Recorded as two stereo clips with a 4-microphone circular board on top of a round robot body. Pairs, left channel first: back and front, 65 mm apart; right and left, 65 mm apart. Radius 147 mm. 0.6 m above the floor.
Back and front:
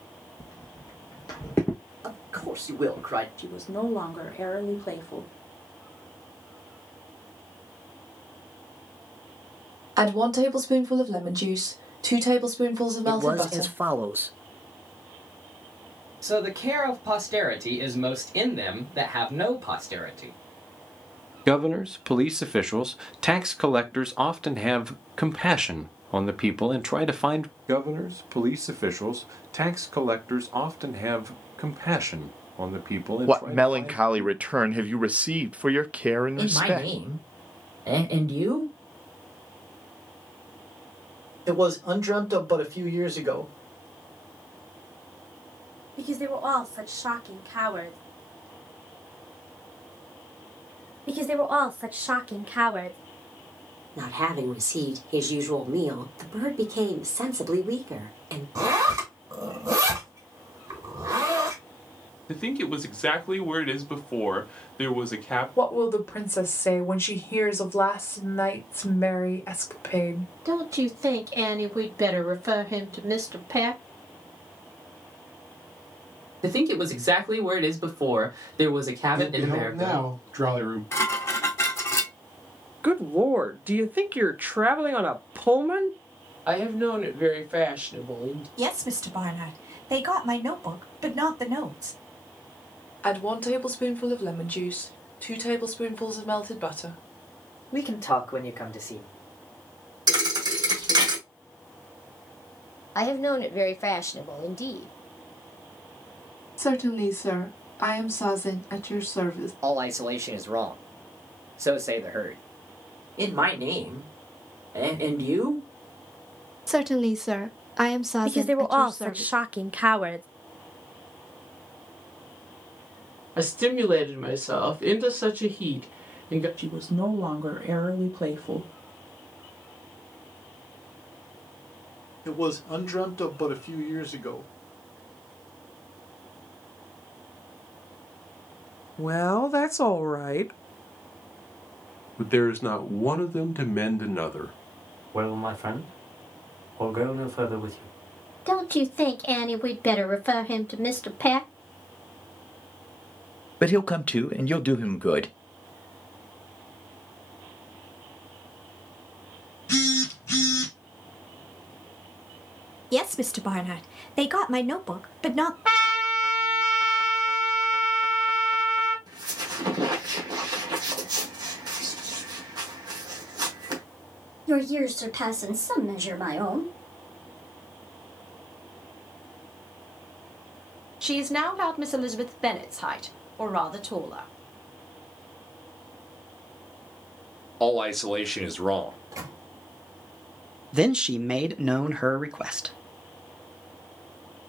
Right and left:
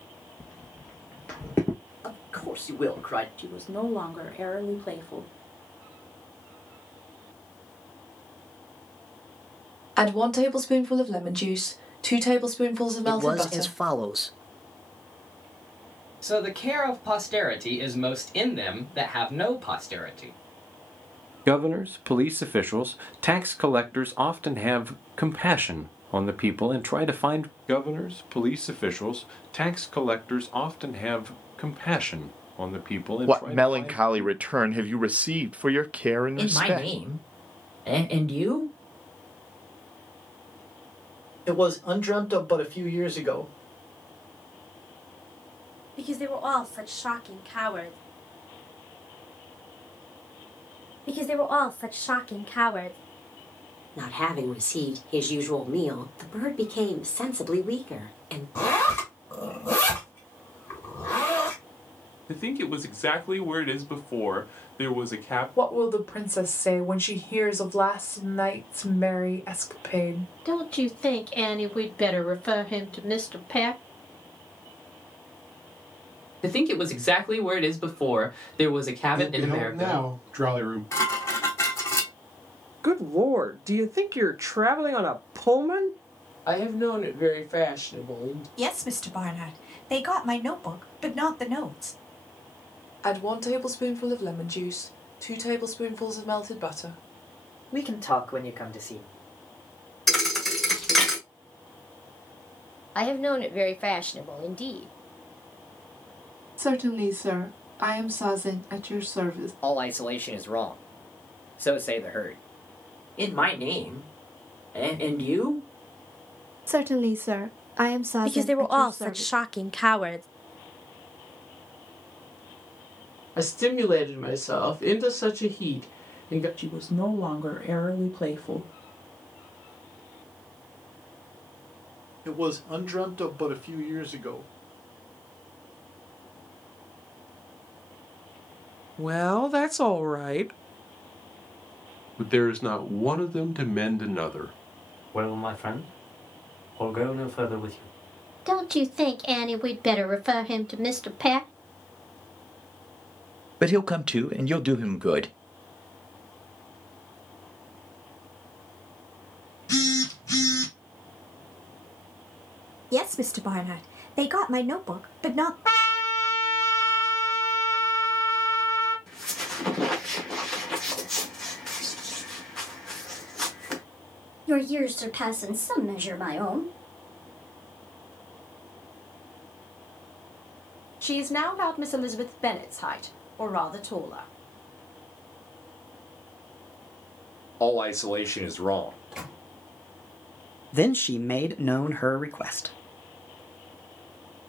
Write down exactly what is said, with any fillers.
Of course you will, cried. She was no longer airily playful. Add one tablespoonful of lemon juice, two tablespoonfuls of melted butter. It was as follows. So the care of posterity is most in them that have no posterity. Governors, police officials, tax collectors often have compassion on the people and try to find... Governors, police officials, tax collectors often have compassion on the people and what melancholy find... return have you received for your care and in respect? In my name? And, and you? It was undreamt of but a few years ago. Because they were all such shocking cowards. Because they were all such shocking cowards. Not having received his usual meal, the bird became sensibly weaker, and... To think it was exactly where it is before, there was a cap... What will the princess say when she hears of last night's merry escapade? Don't you think, Annie, we'd better refer him to Mister Peck? To think it was exactly where it is before, there was a cabin in America. Now, trolley room. Good Lord, do you think you're traveling on a Pullman? I have known it very fashionable. Yes, Mister Barnard. They got my notebook, but not the notes. Add one tablespoonful of lemon juice, two tablespoonfuls of melted butter. We can talk when you come to see me. I have known it very fashionable indeed. Certainly, sir. I am Sazin at your service. All isolation is wrong. So say the herd. In my name? And, and you? Certainly, sir. I am Sazin. Because they were all such shocking cowards. I stimulated myself into such a heat, and got... She was no longer airily playful. It was undreamt of but a few years ago. Well, that's all right. But there is not one of them to mend another. Well, my friend, I'll go no further with you. Don't you think, Annie, we'd better refer him to Mister Peck? But he'll come too, and you'll do him good. Yes, Mister Barnard. They got my notebook, but not... Your years surpass in some measure my own. She is now about Miss Elizabeth Bennet's height, or rather taller. All isolation is wrong. Then she made known her request.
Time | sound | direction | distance
0.4 | footsteps | 170° right | 1.1 m
2.0 | a man speaking | 35° right | 2.5 m
3.4 | a woman speaking | 145° right | 1.7 m
10.0 | a woman speaking | 10° right | 1.7 m
13.1 | a man speaking | 5° left | 0.7 m
16.2 | a man speaking | 10° right | 2.5 m
21.5 | a man speaking | 70° left | 0.9 m
27.7 | a man speaking | 20° right | 1.0 m
33.3 | a man speaking | 45° left | 0.6 m
36.4 | a man speaking | 5° right | 2 m
41.5 | a man speaking | 25° right | 2 m
46.0 | a woman speaking | 5° left | 1.8 m
51.1 | a woman speaking | 45° right | 1.0 m
54.0 | a woman speaking | 25° right | 2 m
58.5 | a zipper | 30° right | 1.9 m
62.3 | a man speaking | 120° right | 1.4 m
65.6 | a woman speaking | 140° right | 1.9 m
70.5 | a woman speaking | 25° right | 1.7 m
76.4 | a man speaking | 15° right | 2 m
79.2 | a man speaking | 30° left | 1.8 m
80.9 | dishes clattering | 135° right | 1.7 m
82.8 | a woman speaking | 60° left | 0.9 m
86.5 | a woman speaking | 65° right | 1.5 m
88.6 | a woman speaking | 5° right | 2.5 m
93.0 | a woman speaking | 120° right | 1.5 m
97.7 | a man speaking | 135° right | 1.6 m
100.1 | a thud | 5° right | 1.2 m
103.0 | a woman speaking | 155° right | 1.0 m
106.6 | a woman speaking | 140° left | 1.7 m
109.6 | a man speaking | 35° right | 1.1 m
113.2 | a man speaking | 25° right | 2 m
116.7 | a woman speaking | 80° left | 0.8 m
118.2 | a woman speaking | 15° right | 0.6 m
123.4 | a woman speaking | 55° right | 1.9 m
126.6 | a woman speaking | 25° right | 1.5 m
132.2 | a man speaking | 150° left | 1.2 m
139.0 | a woman speaking | 175° right | 0.6 m
142.2 | a man speaking | 155° right | 1.1 m
145.1 | a man speaking | 20° right | 2.5 m
148.5 | a woman speaking | 160° left | 1.2 m
153.6 | a man speaking | 150° left | 0.7 m
159.7 | a phone buzzing | 130° right | 1.7 m
162.9 | a woman speaking | 90° left | 0.7 m
165.7 | a trumpet | 70° right | 1.7 m
169.1 | a squeak | 10° right | 1.3 m
174.5 | a woman speaking | 30° left | 1.7 m
181.0 | a woman speaking | 75° right | 1.4 m
187.6 | a man speaking | 95° right | 1.3 m
188.9 | a microwave | 10° left | 1.2 m
190.7 | a man speaking | 65° right | 0.7 m